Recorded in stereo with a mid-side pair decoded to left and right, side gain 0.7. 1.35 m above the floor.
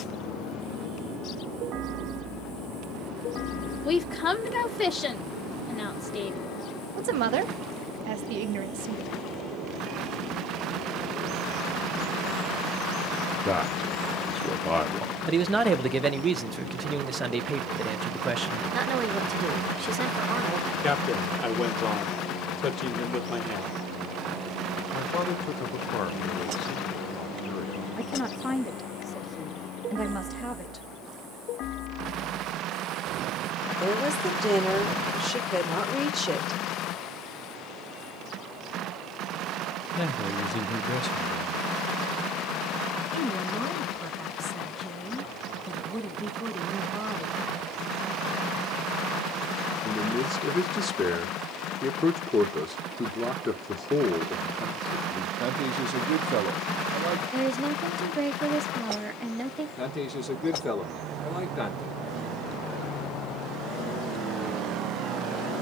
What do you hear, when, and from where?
3.9 s a woman speaking: 20° left, 1.2 m
7.0 s a woman speaking: 70° right, 0.8 m
13.4 s a man speaking: 10° left, 0.5 m
15.2 s a man speaking: 20° right, 0.7 m
18.7 s a woman speaking: 35° right, 1.2 m
20.8 s a man speaking: 30° left, 1.3 m
24.9 s a man speaking: 55° left, 0.6 m
28.0 s a woman speaking: straight ahead, 1.2 m
33.8 s a woman speaking: 5° right, 1.7 m
40.0 s a man speaking: 20° left, 0.6 m
43.1 s a woman speaking: 15° right, 1.9 m
49.8 s a man speaking: 15° left, 1.3 m
55.4 s a man speaking: 55° right, 1.0 m
57.3 s a woman speaking: 15° right, 1.2 m
59.8 s a man speaking: 20° left, 1.3 m